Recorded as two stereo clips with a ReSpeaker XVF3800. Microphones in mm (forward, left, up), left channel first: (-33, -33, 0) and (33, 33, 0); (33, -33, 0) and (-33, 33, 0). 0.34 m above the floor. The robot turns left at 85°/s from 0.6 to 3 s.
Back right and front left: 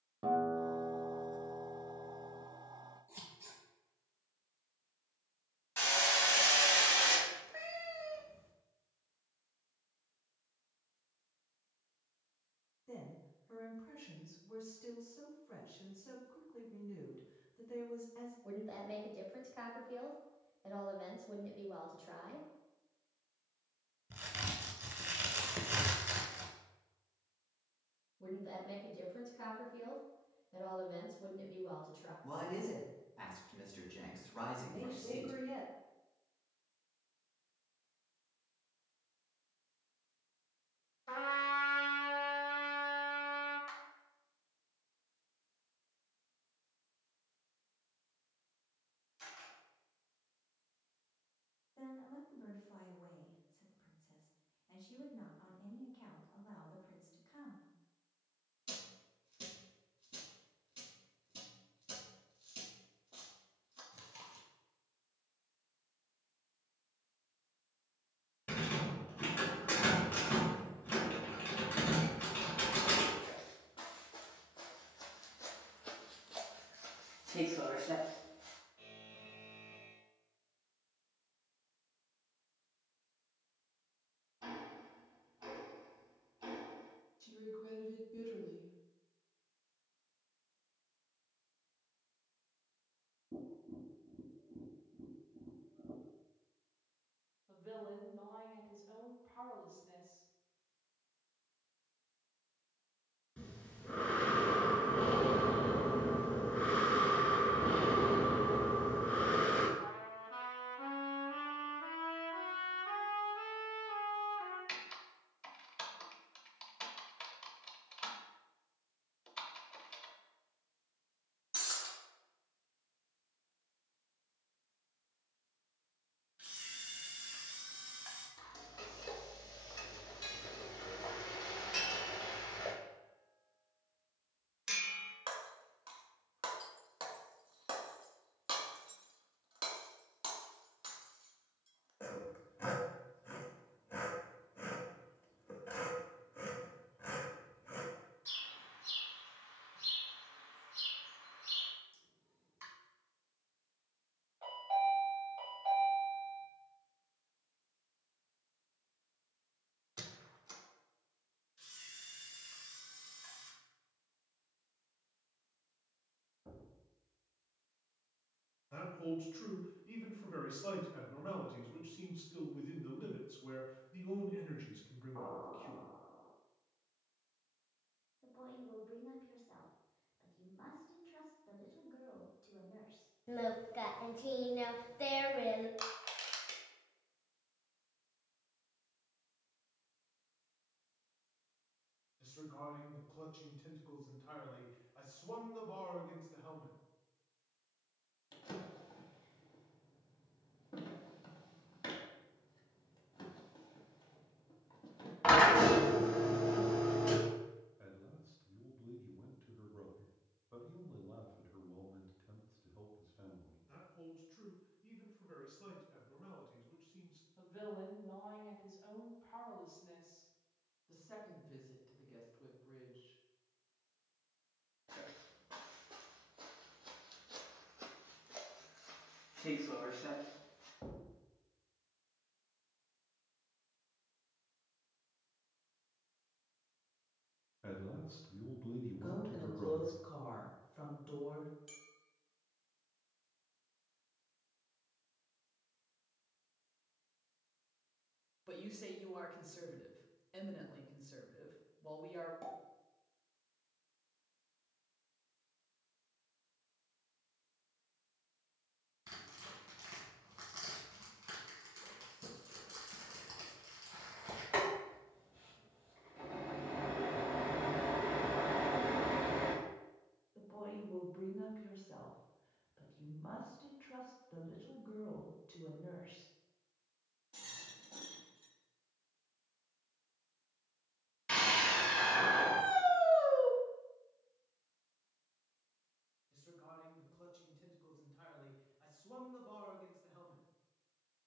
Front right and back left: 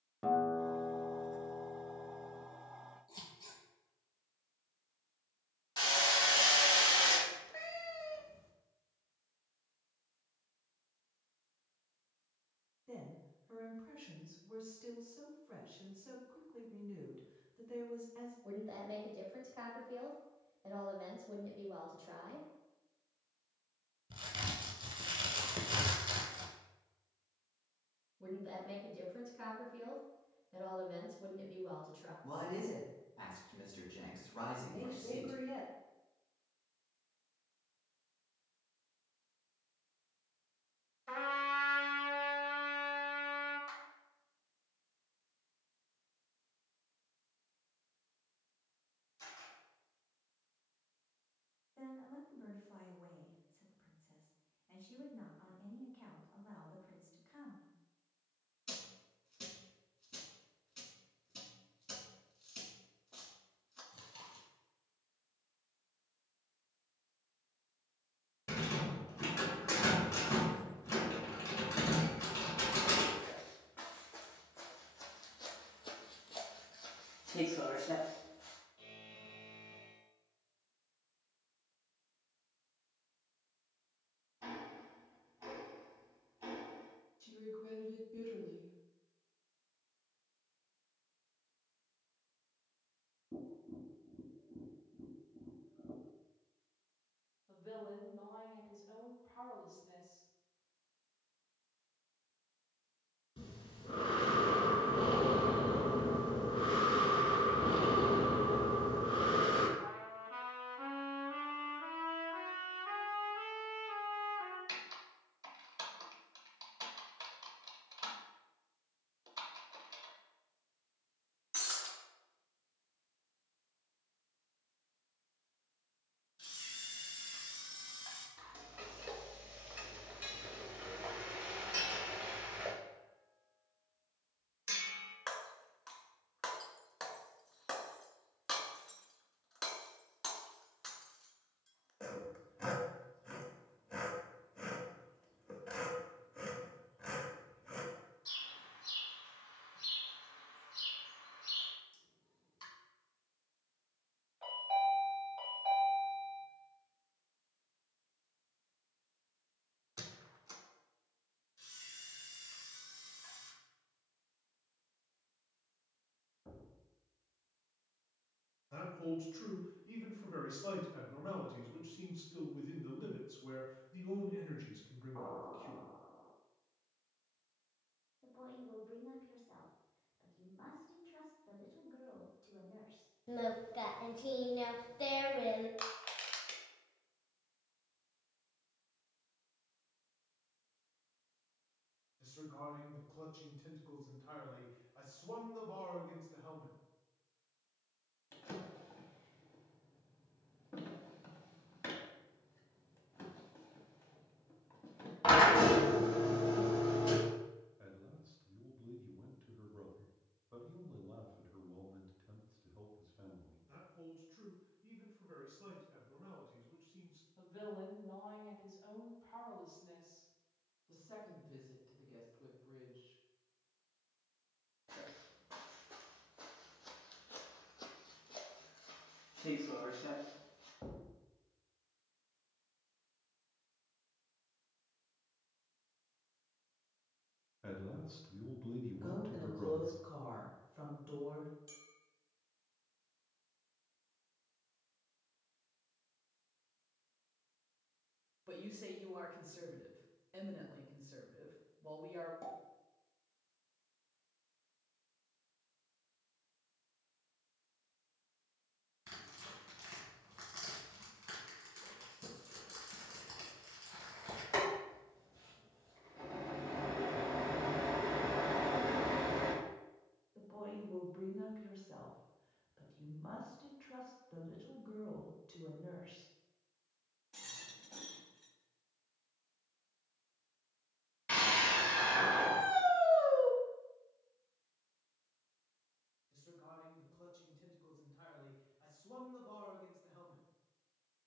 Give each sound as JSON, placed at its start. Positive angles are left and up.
{"t": 0.2, "sound": "a guitar", "azimuth_deg": 40, "distance_m": 0.5}
{"t": 3.1, "sound": "scissors", "azimuth_deg": -10, "distance_m": 1.4}
{"t": 5.8, "sound": "hammering", "azimuth_deg": -70, "distance_m": 1.7}
{"t": 7.3, "sound": "a cat meowing", "azimuth_deg": -5, "distance_m": 0.6}
{"t": 12.9, "sound": "a woman speaking", "azimuth_deg": -165, "distance_m": 1.3}
{"t": 18.4, "sound": "a woman speaking", "azimuth_deg": 95, "distance_m": 1.0}
{"t": 24.1, "sound": "a crack", "azimuth_deg": 110, "distance_m": 0.6}
{"t": 28.2, "sound": "a woman speaking", "azimuth_deg": -140, "distance_m": 1.7}
{"t": 32.2, "sound": "a man speaking", "azimuth_deg": -50, "distance_m": 1.9}
{"t": 34.6, "sound": "a man speaking", "azimuth_deg": 5, "distance_m": 1.4}
{"t": 41.1, "sound": "a trumpet", "azimuth_deg": -120, "distance_m": 1.8}
{"t": 43.7, "sound": "a clap", "azimuth_deg": -50, "distance_m": 1.3}
{"t": 49.2, "sound": "a camera shutter", "azimuth_deg": -35, "distance_m": 1.7}
{"t": 51.8, "sound": "a woman speaking", "azimuth_deg": -110, "distance_m": 1.5}
{"t": 58.7, "sound": "a dropped coin", "azimuth_deg": 40, "distance_m": 1.1}
{"t": 63.9, "sound": "chewing", "azimuth_deg": 95, "distance_m": 0.9}
{"t": 68.5, "sound": "a rattle", "azimuth_deg": -75, "distance_m": 0.9}
{"t": 73.2, "sound": "footsteps", "azimuth_deg": -120, "distance_m": 1.7}
{"t": 78.8, "sound": "a buzzer", "azimuth_deg": -15, "distance_m": 1.1}
{"t": 84.4, "sound": "ticking", "azimuth_deg": 80, "distance_m": 1.1}
{"t": 87.2, "sound": "a woman speaking", "azimuth_deg": -95, "distance_m": 1.7}
{"t": 93.3, "sound": "tapping", "azimuth_deg": 35, "distance_m": 0.9}
{"t": 97.5, "sound": "a woman speaking", "azimuth_deg": -15, "distance_m": 2.0}
{"t": 103.4, "sound": "breathing", "azimuth_deg": -60, "distance_m": 0.8}
{"t": 109.8, "sound": "a trumpet", "azimuth_deg": -155, "distance_m": 1.0}
{"t": 114.7, "sound": "typing on a keyboard", "azimuth_deg": 145, "distance_m": 0.6}
{"t": 121.5, "sound": "breaking glass", "azimuth_deg": -110, "distance_m": 1.3}
{"t": 126.4, "sound": "a camera shutter", "azimuth_deg": -25, "distance_m": 0.8}
{"t": 128.4, "sound": "frying", "azimuth_deg": -160, "distance_m": 0.6}
{"t": 131.7, "sound": "a bell", "azimuth_deg": 115, "distance_m": 1.4}
{"t": 135.3, "sound": "breaking glass", "azimuth_deg": 40, "distance_m": 0.6}
{"t": 142.0, "sound": "sawing", "azimuth_deg": -110, "distance_m": 0.7}
{"t": 148.2, "sound": "a bird", "azimuth_deg": -75, "distance_m": 2.0}
{"t": 151.9, "sound": "a pop", "azimuth_deg": -15, "distance_m": 1.0}
{"t": 154.4, "sound": "a chime", "azimuth_deg": 45, "distance_m": 1.8}
{"t": 160.0, "sound": "a squeak", "azimuth_deg": 85, "distance_m": 0.7}
{"t": 161.6, "sound": "a camera shutter", "azimuth_deg": -55, "distance_m": 1.5}
{"t": 166.4, "sound": "a thud", "azimuth_deg": 20, "distance_m": 1.6}
{"t": 168.7, "sound": "a man speaking", "azimuth_deg": -70, "distance_m": 1.4}
{"t": 175.2, "sound": "an explosion", "azimuth_deg": 10, "distance_m": 1.8}
{"t": 178.2, "sound": "a woman speaking", "azimuth_deg": -90, "distance_m": 1.9}
{"t": 183.3, "sound": "singing", "azimuth_deg": -70, "distance_m": 0.6}
{"t": 185.8, "sound": "crushing", "azimuth_deg": 20, "distance_m": 0.7}
{"t": 192.2, "sound": "a man speaking", "azimuth_deg": -65, "distance_m": 1.8}
{"t": 198.3, "sound": "a drawer", "azimuth_deg": -105, "distance_m": 0.8}
{"t": 205.2, "sound": "a drill", "azimuth_deg": -55, "distance_m": 1.3}
{"t": 207.8, "sound": "a man speaking", "azimuth_deg": 80, "distance_m": 1.3}
{"t": 213.7, "sound": "a man speaking", "azimuth_deg": 150, "distance_m": 1.5}
{"t": 217.4, "sound": "a woman speaking", "azimuth_deg": -75, "distance_m": 1.8}
{"t": 220.9, "sound": "a woman speaking", "azimuth_deg": -55, "distance_m": 2.0}
{"t": 224.9, "sound": "footsteps", "azimuth_deg": 80, "distance_m": 1.4}
{"t": 230.8, "sound": "a thud", "azimuth_deg": -90, "distance_m": 0.8}
{"t": 237.6, "sound": "a man speaking", "azimuth_deg": -105, "distance_m": 0.9}
{"t": 239.0, "sound": "a woman speaking", "azimuth_deg": 160, "distance_m": 1.1}
{"t": 241.7, "sound": "a clink", "azimuth_deg": 120, "distance_m": 0.9}
{"t": 248.5, "sound": "a man speaking", "azimuth_deg": 135, "distance_m": 0.9}
{"t": 252.4, "sound": "a pop", "azimuth_deg": -50, "distance_m": 1.0}
{"t": 259.1, "sound": "tearing paper", "azimuth_deg": 80, "distance_m": 1.7}
{"t": 264.5, "sound": "boiling", "azimuth_deg": -15, "distance_m": 1.9}
{"t": 270.4, "sound": "a woman speaking", "azimuth_deg": -110, "distance_m": 1.3}
{"t": 277.3, "sound": "a rattle", "azimuth_deg": 45, "distance_m": 0.9}
{"t": 281.3, "sound": "a scream", "azimuth_deg": -75, "distance_m": 0.9}
{"t": 286.3, "sound": "a man speaking", "azimuth_deg": -35, "distance_m": 1.7}